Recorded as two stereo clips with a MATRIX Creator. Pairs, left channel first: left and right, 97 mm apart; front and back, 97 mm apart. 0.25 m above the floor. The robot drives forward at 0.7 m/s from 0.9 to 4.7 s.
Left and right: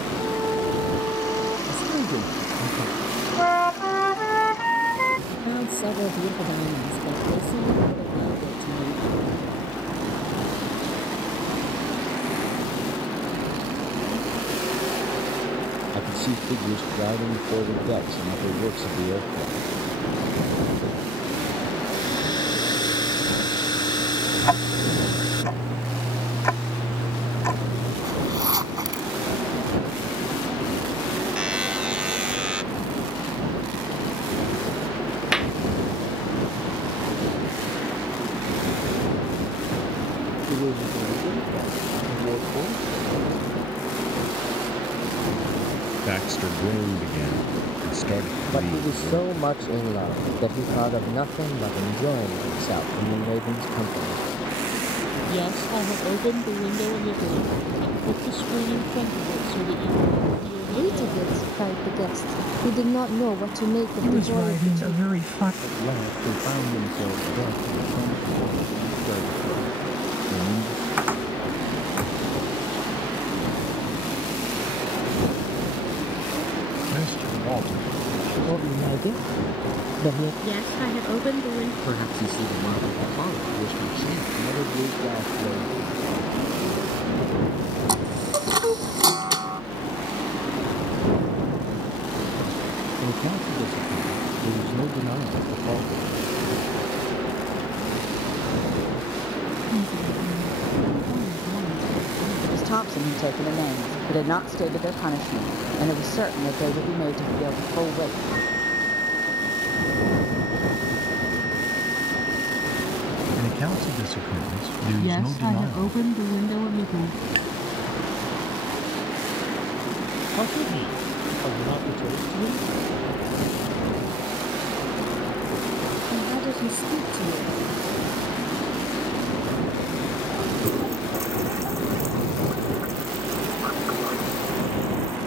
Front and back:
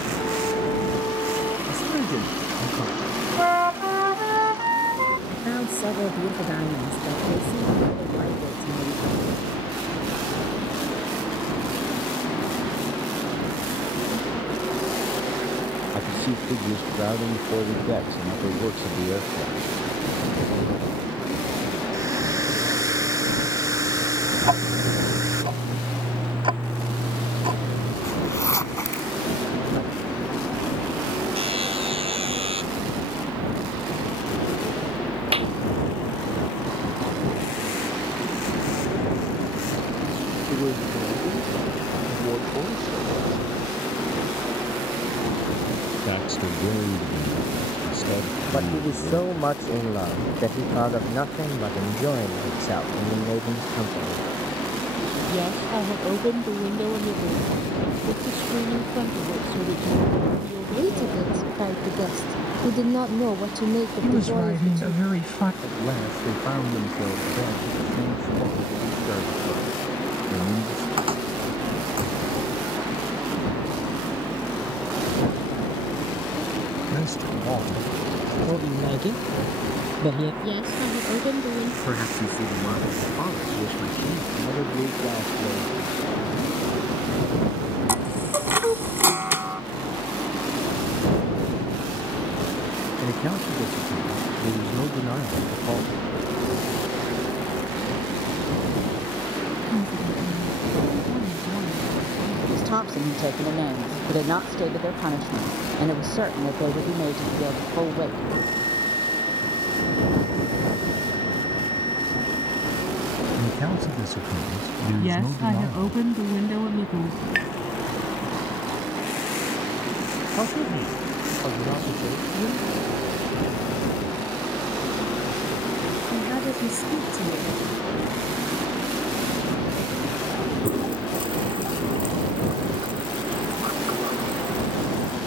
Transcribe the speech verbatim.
Astounding, I think. I found several beautiful diamonds, but they seem a little lightweight to me. I could see figures crowding the forward decks and upper works of the aircraft. Baxter groaned again and started to But he was so much in love that he thought of nothing but enjoying himself in the maiden's company. Yes, I have opened the window a little and put the screen in front of it so that you can feel the air. Wait a bit, cried the guest, who did not know what to make of the boy. He was riding a very fat... At last they found themselves back at the front door of the observatory. Mister Walton. Oh, you like it? But yet... Yes, I have opened the window. Perhaps you see the mark of the polish with my teeth. Another blue glass blade. On account of this account, there is no denial of the fault. Thompson had taken a name, but had not stated their punishment, and it was certain that they would be made to feel the full weight. In accounts of this occurrence, there is yes, no denial. Yes, I have opened the window a little. How could he? Are you not betrayed to him? And how did he speak to you?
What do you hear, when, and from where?
0.2 s a violin: 30° right
1.7 s a man speaking: 55° right; by 3.0 s 60° right
3.4 s a flute: 135° left; by 5.2 s 160° left
5.3 s a woman speaking: 70° left
15.9 s a man speaking: 105° right
21.9 s a hair dryer: 125° left
24.4 s ticking: 150° left
28.0 s a zipper: 50° right
31.4 s a buzzer: 170° right
35.3 s a clap: 175° right
40.5 s a man speaking: 90° right
46.1 s a man speaking: straight ahead
48.5 s a man speaking: 65° left
55.3 s a woman speaking: 110° left
60.7 s a woman speaking: 140° left
64.0 s a woman speaking: 55° right
65.6 s a man speaking: 60° left
71.0 s a cupboard door: 160° right
76.9 s a man speaking: 25° right
78.5 s a man speaking: 150° left
80.4 s a woman speaking: 160° left
81.8 s a man speaking: 70° left
84.4 s a man speaking: 50° right
87.9 s a chime: 120° right
93.0 s a man speaking: 90° right
99.7 s a woman speaking: 110° right
102.5 s a woman speaking: 140° left
108.3 s a flute: 30° left
113.4 s a man speaking: 165° right
115.0 s a woman speaking: 120° left
117.3 s tapping: 100° right
120.4 s a man speaking: 60° left
126.1 s a woman speaking: 60° right
130.6 s a toilet flushing: 150° right